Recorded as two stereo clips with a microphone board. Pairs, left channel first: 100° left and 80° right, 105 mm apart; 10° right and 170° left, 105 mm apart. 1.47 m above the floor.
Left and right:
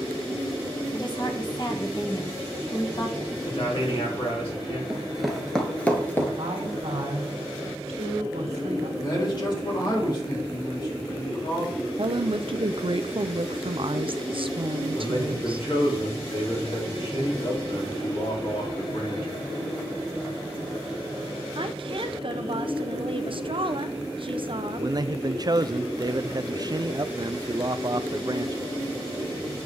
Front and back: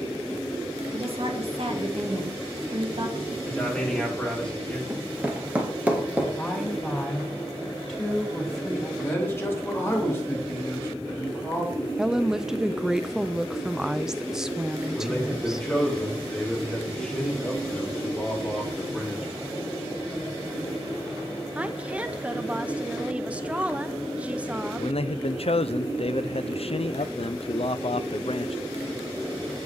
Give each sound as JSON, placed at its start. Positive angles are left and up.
{"t": 0.9, "sound": "a woman speaking", "azimuth_deg": 145, "distance_m": 1.8}
{"t": 3.5, "sound": "a man speaking", "azimuth_deg": 70, "distance_m": 3.0}
{"t": 4.9, "sound": "running footsteps", "azimuth_deg": -145, "distance_m": 1.5}
{"t": 6.4, "sound": "a woman speaking", "azimuth_deg": -85, "distance_m": 1.6}
{"t": 9.0, "sound": "a man speaking", "azimuth_deg": 55, "distance_m": 3.5}
{"t": 12.0, "sound": "a woman speaking", "azimuth_deg": -105, "distance_m": 0.5}
{"t": 14.9, "sound": "a man speaking", "azimuth_deg": 75, "distance_m": 3.0}
{"t": 21.6, "sound": "a woman speaking", "azimuth_deg": -110, "distance_m": 0.7}
{"t": 24.8, "sound": "a man speaking", "azimuth_deg": -30, "distance_m": 0.5}